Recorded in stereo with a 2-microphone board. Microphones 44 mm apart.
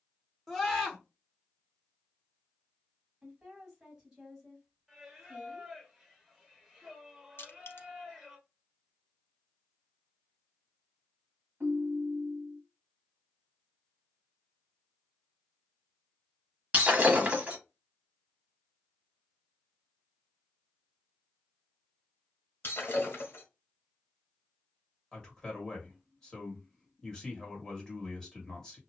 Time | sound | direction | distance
0.5 | a scream | centre (ahead or behind) | 1.3 m
3.2 | a woman speaking | 15° right (ahead or behind) | 2 m
4.9 | singing | 5° right (ahead or behind) | 1.0 m
7.4 | crushing | 60° left (ahead or behind) | 0.6 m
11.6 | a ringtone | 65° right (ahead or behind) | 1.2 m
16.7 | breaking glass | 35° right (ahead or behind) | 1.0 m
22.6 | breaking glass | 65° left (ahead or behind) | 1.2 m
25.1 | a man speaking | 15° left (ahead or behind) | 1.6 m